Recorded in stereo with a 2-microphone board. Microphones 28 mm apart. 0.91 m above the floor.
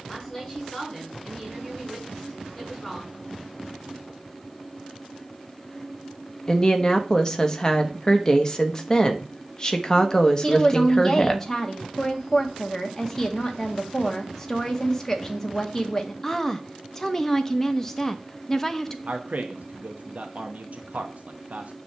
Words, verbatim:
Last night she saw him, and the interview we witnessed. It was wrong. Indianapolis has had her day since then. Chicago is Peter lifting was only her gay head. And chatty, pouring forth to her, as he had not done before, stories and descriptions of what he had witnessed. Ah, tell me how I can manage that. Now if I have to... Our crane can go through that army of Jakarts like fast.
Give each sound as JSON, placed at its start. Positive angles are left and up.
{"t": 0.1, "sound": "a woman speaking", "side_deg": 15, "distance_m": 7.0}
{"t": 6.5, "sound": "a woman speaking", "side_deg": 25, "distance_m": 1.2}
{"t": 10.4, "sound": "a woman speaking", "side_deg": 15, "distance_m": 1.4}
{"t": 16.2, "sound": "a woman speaking", "side_deg": 20, "distance_m": 1.0}
{"t": 19.1, "sound": "a man speaking", "side_deg": -55, "distance_m": 1.0}